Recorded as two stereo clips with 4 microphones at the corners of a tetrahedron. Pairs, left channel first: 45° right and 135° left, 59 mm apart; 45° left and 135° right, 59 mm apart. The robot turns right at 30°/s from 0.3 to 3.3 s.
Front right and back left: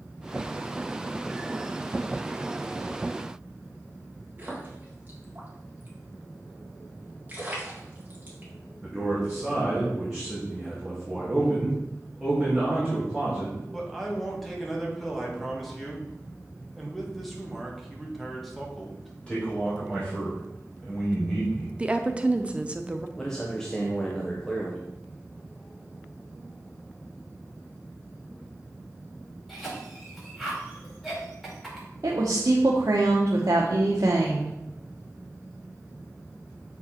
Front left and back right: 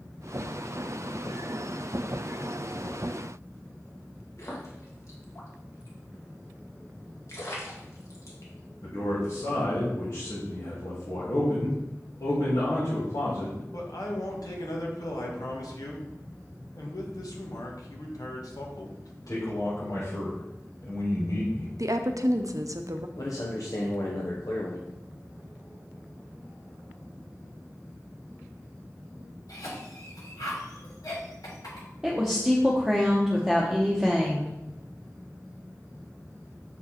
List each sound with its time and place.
4.4 s a splash: 75° left, 2.0 m
8.8 s a man speaking: 50° left, 2.5 m
13.7 s a man speaking: 45° left, 1.8 m
19.3 s a man speaking: 25° left, 3.5 m
21.8 s a woman speaking: 155° right, 0.7 m
23.2 s a man speaking: 30° left, 0.9 m
29.5 s a cough: 40° left, 4 m
32.0 s a woman speaking: 140° left, 0.9 m